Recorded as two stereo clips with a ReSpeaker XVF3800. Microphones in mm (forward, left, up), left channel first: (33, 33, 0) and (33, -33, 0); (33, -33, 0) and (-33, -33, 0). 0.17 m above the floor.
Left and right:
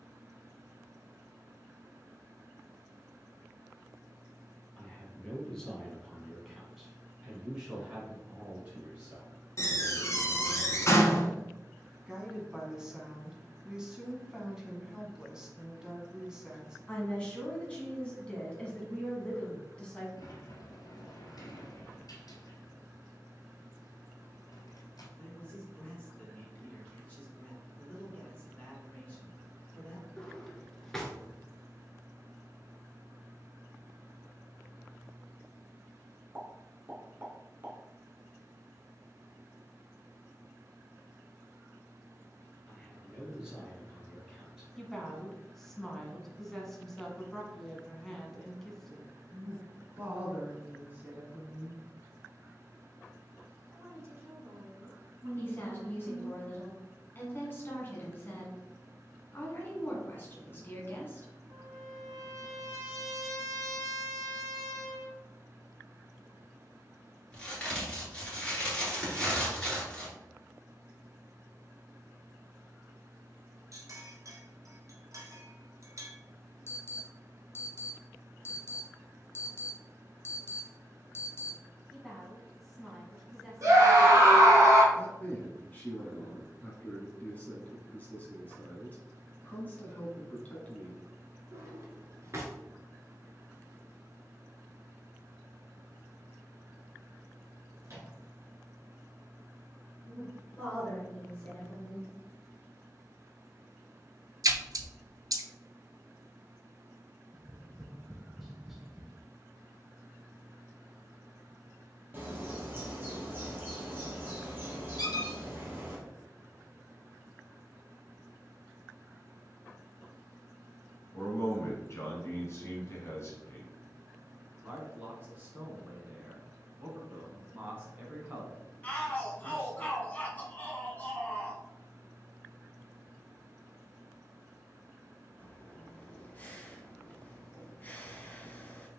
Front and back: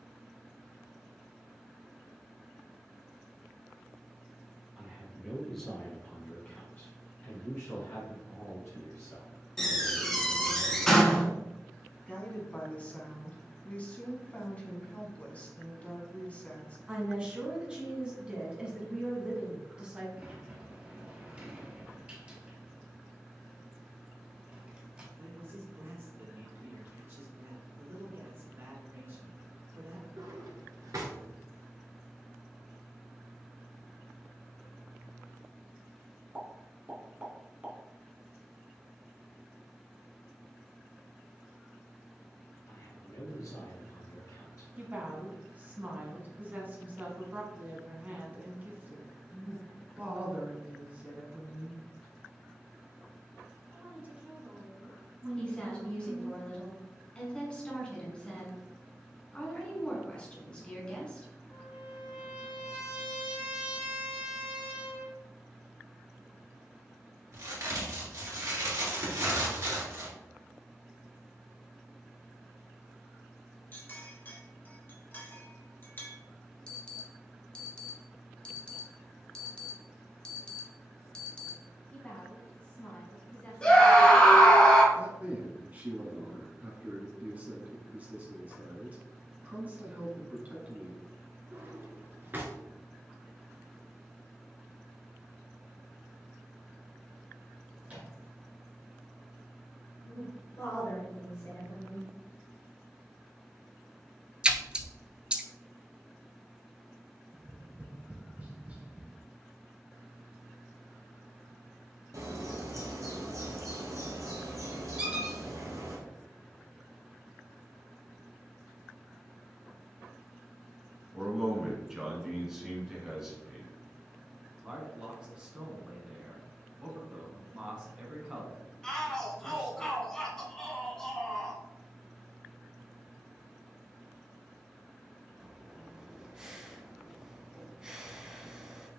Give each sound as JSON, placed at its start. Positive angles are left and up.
{"t": 4.8, "sound": "a man speaking", "azimuth_deg": 115, "distance_m": 1.5}
{"t": 9.6, "sound": "a door slam", "azimuth_deg": 80, "distance_m": 1.0}
{"t": 12.1, "sound": "a woman speaking", "azimuth_deg": -30, "distance_m": 1.1}
{"t": 16.9, "sound": "a woman speaking", "azimuth_deg": 135, "distance_m": 1.4}
{"t": 20.2, "sound": "a sliding door", "azimuth_deg": 110, "distance_m": 0.9}
{"t": 25.2, "sound": "a man speaking", "azimuth_deg": 150, "distance_m": 2.5}
{"t": 30.2, "sound": "a drawer", "azimuth_deg": 170, "distance_m": 1.2}
{"t": 36.4, "sound": "a pop", "azimuth_deg": -130, "distance_m": 1.0}
{"t": 42.7, "sound": "a man speaking", "azimuth_deg": -10, "distance_m": 2.5}
{"t": 44.8, "sound": "a woman speaking", "azimuth_deg": 170, "distance_m": 1.1}
{"t": 49.3, "sound": "a woman speaking", "azimuth_deg": -130, "distance_m": 1.4}
{"t": 53.7, "sound": "a woman speaking", "azimuth_deg": -125, "distance_m": 1.5}
{"t": 55.4, "sound": "a woman speaking", "azimuth_deg": 65, "distance_m": 1.7}
{"t": 61.5, "sound": "a trumpet", "azimuth_deg": -105, "distance_m": 1.3}
{"t": 67.3, "sound": "a crack", "azimuth_deg": 160, "distance_m": 2.0}
{"t": 73.7, "sound": "a clink", "azimuth_deg": -55, "distance_m": 1.5}
{"t": 76.7, "sound": "an alarm", "azimuth_deg": 70, "distance_m": 0.9}
{"t": 81.9, "sound": "a woman speaking", "azimuth_deg": 5, "distance_m": 1.1}
{"t": 83.6, "sound": "a scream", "azimuth_deg": -75, "distance_m": 2.0}
{"t": 84.9, "sound": "a man speaking", "azimuth_deg": 135, "distance_m": 1.6}
{"t": 91.5, "sound": "a drawer", "azimuth_deg": -125, "distance_m": 1.0}
{"t": 97.8, "sound": "a microwave", "azimuth_deg": -115, "distance_m": 1.9}
{"t": 100.0, "sound": "a woman speaking", "azimuth_deg": 15, "distance_m": 2.0}
{"t": 104.4, "sound": "a splash", "azimuth_deg": -105, "distance_m": 0.5}
{"t": 107.3, "sound": "tapping", "azimuth_deg": -170, "distance_m": 0.9}
{"t": 112.1, "sound": "a bird", "azimuth_deg": -150, "distance_m": 1.4}
{"t": 115.0, "sound": "a squeak", "azimuth_deg": 110, "distance_m": 1.4}
{"t": 121.1, "sound": "a man speaking", "azimuth_deg": 100, "distance_m": 1.5}
{"t": 124.6, "sound": "a man speaking", "azimuth_deg": -120, "distance_m": 1.4}
{"t": 128.8, "sound": "a shout", "azimuth_deg": 70, "distance_m": 1.2}
{"t": 135.4, "sound": "breathing", "azimuth_deg": 115, "distance_m": 0.7}